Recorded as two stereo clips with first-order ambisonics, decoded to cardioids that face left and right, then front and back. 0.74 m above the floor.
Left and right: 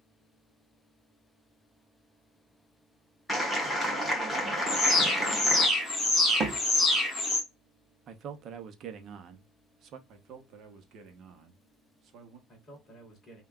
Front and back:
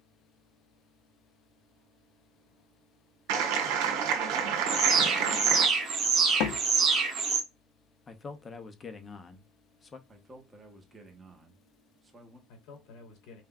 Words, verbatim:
I felt that I was getting on, so I, I felt that I was getting on, so I, I felt that I was getting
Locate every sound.
3.3 s a clap: 175° left, 1.4 m
4.7 s an alarm: 145° left, 1.4 m
6.4 s a door slam: 25° right, 0.6 m
8.1 s a man speaking: 60° right, 0.6 m
10.1 s a man speaking: 105° right, 0.9 m
12.5 s a man speaking: 20° left, 2.5 m